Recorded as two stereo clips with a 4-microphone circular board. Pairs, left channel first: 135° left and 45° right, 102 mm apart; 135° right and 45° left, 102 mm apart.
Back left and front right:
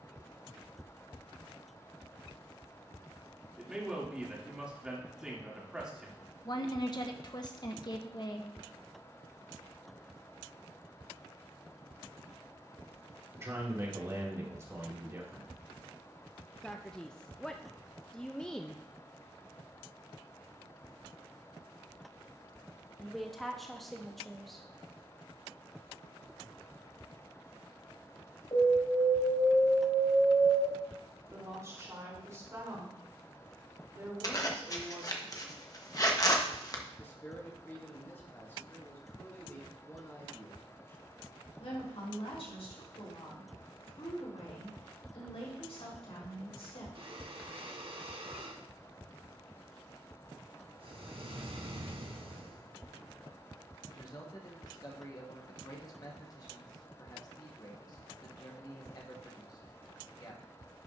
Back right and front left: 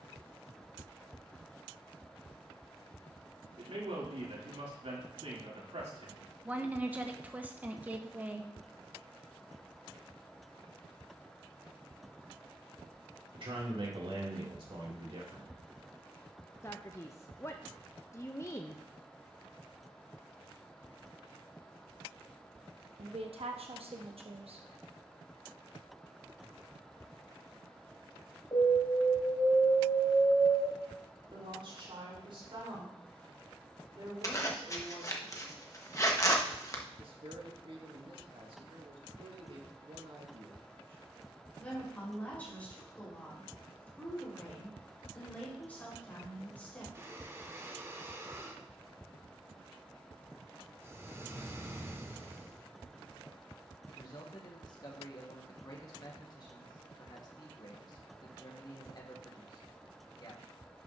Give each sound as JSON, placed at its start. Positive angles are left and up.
{"t": 3.6, "sound": "a man speaking", "azimuth_deg": 35, "distance_m": 2.5}
{"t": 6.5, "sound": "a woman speaking", "azimuth_deg": 115, "distance_m": 1.0}
{"t": 13.3, "sound": "a man speaking", "azimuth_deg": 15, "distance_m": 2.5}
{"t": 16.6, "sound": "a man speaking", "azimuth_deg": -150, "distance_m": 0.6}
{"t": 23.0, "sound": "a woman speaking", "azimuth_deg": 45, "distance_m": 1.1}
{"t": 28.5, "sound": "an alarm", "azimuth_deg": 175, "distance_m": 4.0}
{"t": 31.3, "sound": "a woman speaking", "azimuth_deg": 15, "distance_m": 3.5}
{"t": 34.2, "sound": "a zipper", "azimuth_deg": 175, "distance_m": 1.1}
{"t": 37.0, "sound": "a man speaking", "azimuth_deg": 70, "distance_m": 1.7}
{"t": 41.6, "sound": "a woman speaking", "azimuth_deg": 150, "distance_m": 4.0}
{"t": 47.0, "sound": "breathing", "azimuth_deg": -20, "distance_m": 1.0}
{"t": 53.9, "sound": "a man speaking", "azimuth_deg": 180, "distance_m": 1.3}